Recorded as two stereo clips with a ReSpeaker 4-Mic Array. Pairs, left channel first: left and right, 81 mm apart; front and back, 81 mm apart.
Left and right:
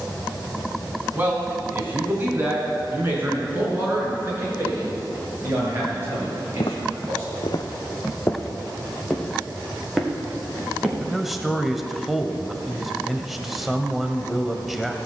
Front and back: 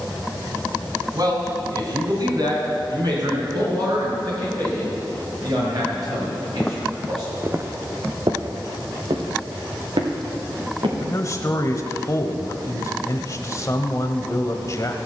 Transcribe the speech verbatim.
Well, if you believe that, you may drink cold water and think it bacon. The unhappy tell you anything possible. No story is told but is finished. Someone will object.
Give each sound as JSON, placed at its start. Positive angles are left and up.
{"t": 1.1, "sound": "a man speaking", "azimuth_deg": -155, "distance_m": 3.0}
{"t": 6.6, "sound": "footsteps", "azimuth_deg": 80, "distance_m": 1.4}
{"t": 11.0, "sound": "a man speaking", "azimuth_deg": -5, "distance_m": 1.1}